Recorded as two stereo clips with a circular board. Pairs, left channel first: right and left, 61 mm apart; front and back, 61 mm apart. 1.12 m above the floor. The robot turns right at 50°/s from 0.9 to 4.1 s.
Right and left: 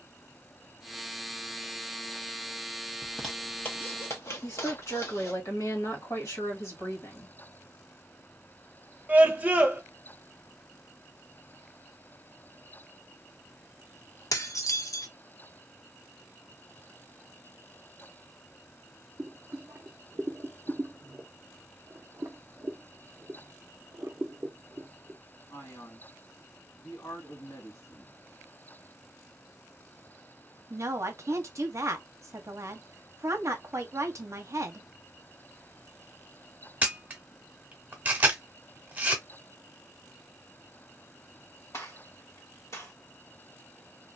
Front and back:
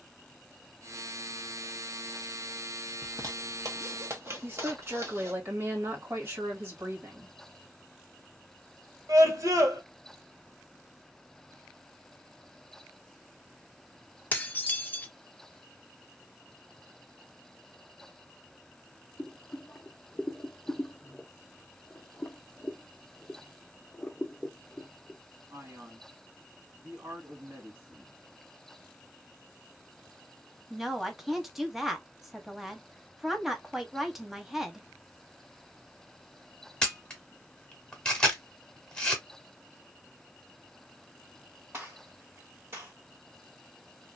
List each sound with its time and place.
3.0 s a zipper: 175° left, 1.1 m; by 5.4 s 135° right, 1.1 m
4.4 s a woman speaking: 125° right, 2.0 m
9.1 s a scream: 155° left, 1.0 m
14.3 s dishes clattering: 60° right, 0.6 m
19.2 s boiling: 65° left, 0.6 m
25.5 s a man speaking: 125° right, 2 m
30.7 s a woman speaking: 100° left, 0.8 m
36.8 s a camera shutter: 60° left, 1.0 m
41.7 s a gunshot: 130° right, 2 m